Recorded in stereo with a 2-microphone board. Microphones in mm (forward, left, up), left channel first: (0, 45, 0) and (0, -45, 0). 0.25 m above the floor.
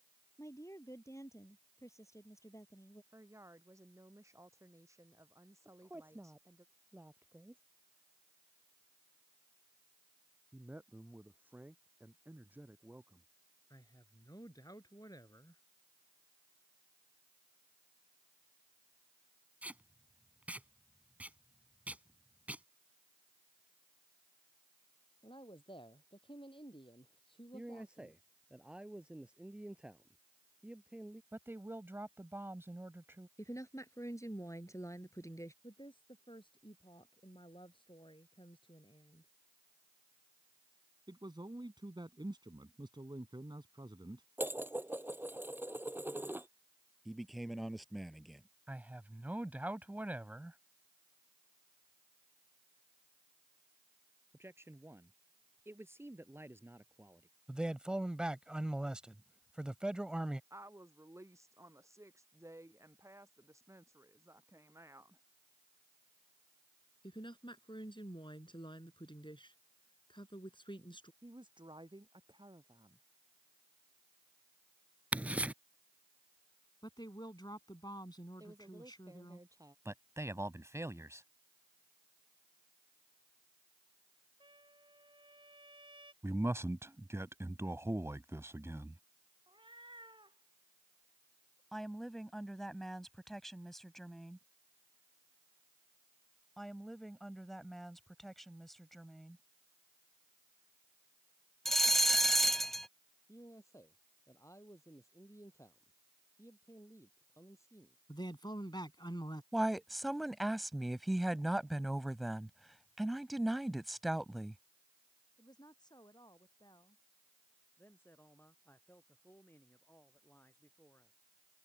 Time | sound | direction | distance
0.4 | a woman speaking | 35° left (ahead or behind) | ?
3.1 | a woman speaking | 35° right (ahead or behind) | ?
5.7 | a woman speaking | 20° right (ahead or behind) | ?
10.5 | a man speaking | 20° right (ahead or behind) | ?
13.7 | a man speaking | 45° left (ahead or behind) | ?
19.6 | tape being pulled | 15° right (ahead or behind) | ?
25.2 | a man speaking | 80° left | ?
27.5 | a man speaking | 10° right (ahead or behind) | ?
31.3 | a woman speaking | 30° right (ahead or behind) | ?
33.4 | a woman speaking | 35° left (ahead or behind) | ?
35.6 | a woman speaking | 70° left (ahead or behind) | ?
41.1 | a man speaking | 60° right (ahead or behind) | ?
44.4 | dishes clattering | 20° right (ahead or behind) | ?
47.0 | a man speaking | centre (ahead or behind) | ?
48.7 | a man speaking | 20° right (ahead or behind) | ?
54.3 | a man speaking | 30° right (ahead or behind) | ?
57.5 | a man speaking | 10° right (ahead or behind) | ?
60.5 | a woman speaking | 35° right (ahead or behind) | ?
67.0 | a woman speaking | 70° left (ahead or behind) | ?
71.2 | a woman speaking | 65° right (ahead or behind) | ?
75.1 | ticking | 15° right (ahead or behind) | ?
76.8 | a woman speaking | 55° left (ahead or behind) | ?
78.4 | a woman speaking | 40° right (ahead or behind) | ?
79.8 | a man speaking | 35° right (ahead or behind) | ?
84.4 | a trumpet | 70° right (ahead or behind) | ?
86.2 | a man speaking | 30° right (ahead or behind) | ?
89.5 | a cat meowing | 70° right (ahead or behind) | ?
91.7 | a woman speaking | 5° left (ahead or behind) | ?
96.6 | a woman speaking | 5° left (ahead or behind) | ?
101.7 | a bell | centre (ahead or behind) | ?
103.3 | a man speaking | 35° left (ahead or behind) | ?
108.1 | a man speaking | 55° left (ahead or behind) | ?
109.5 | a woman speaking | centre (ahead or behind) | ?
115.4 | a woman speaking | 55° left (ahead or behind) | ?
117.8 | a man speaking | 25° left (ahead or behind) | ?